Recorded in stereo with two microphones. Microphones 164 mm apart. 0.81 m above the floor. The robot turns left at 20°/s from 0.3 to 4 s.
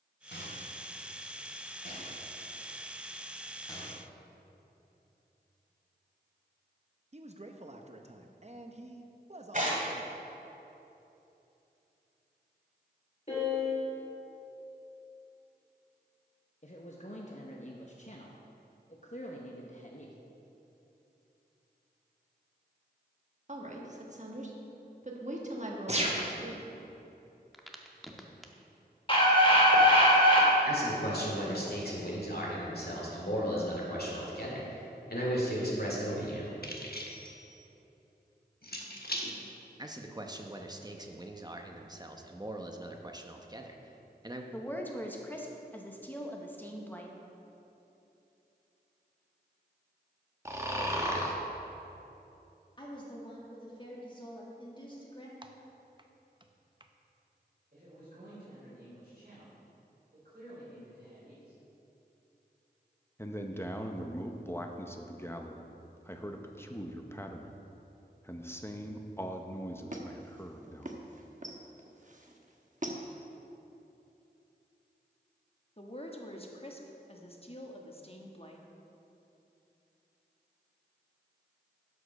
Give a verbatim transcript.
He was grateful after a time, and he was almost there. If it was going to enter the English Channel, it clearly needed to head east. All right, said Sanders. But wait till I roll out the tape. Asking questions over stakes and winning to argue themselves to moral is another question altogether, and I wish to express an opinion on it. As to the question whether stakes and winnings are in themselves to moral is another question altogether, and I The words were as crisp as the steel of the stained blade. I was the one who the fair Isola induced to grant. If it was going to enter the English Channel, it clearly needed to head east. And then down in the remote blackness of the gallery, I heard a peculiar pattering, and the same odd noises I had heard down below. The words were as crisp as the steel of the stained blade.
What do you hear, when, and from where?
0.3 s a rattle: 85° left, 2 m; by 4.1 s 15° left (ahead or behind), 2 m
7.1 s a man speaking: 40° right (ahead or behind), 0.6 m
9.5 s tearing paper: 50° right (ahead or behind), 2.0 m
13.3 s a piano: 40° left (ahead or behind), 3 m
16.6 s a man speaking: 45° left (ahead or behind), 0.8 m
23.5 s a woman speaking: 45° right (ahead or behind), 1.3 m
25.9 s a gunshot: 40° right (ahead or behind), 1.3 m
27.5 s a crack: centre (ahead or behind), 0.7 m
29.1 s a scream: 30° left (ahead or behind), 3 m
30.6 s a man speaking: 65° left (ahead or behind), 2 m
36.6 s keys jangling: 65° left (ahead or behind), 1.0 m
39.8 s a man speaking: 25° right (ahead or behind), 0.7 m
44.5 s a woman speaking: 10° left (ahead or behind), 0.9 m
50.5 s snoring: 15° right (ahead or behind), 1.0 m
52.8 s a woman speaking: 25° left (ahead or behind), 1.8 m
55.4 s typing on a keyboard: 30° right (ahead or behind), 0.5 m
57.7 s a man speaking: 60° right (ahead or behind), 3.5 m
63.2 s a man speaking: 15° left (ahead or behind), 0.6 m
69.9 s a squeak: 45° right (ahead or behind), 0.8 m
75.8 s a woman speaking: 35° left (ahead or behind), 1.0 m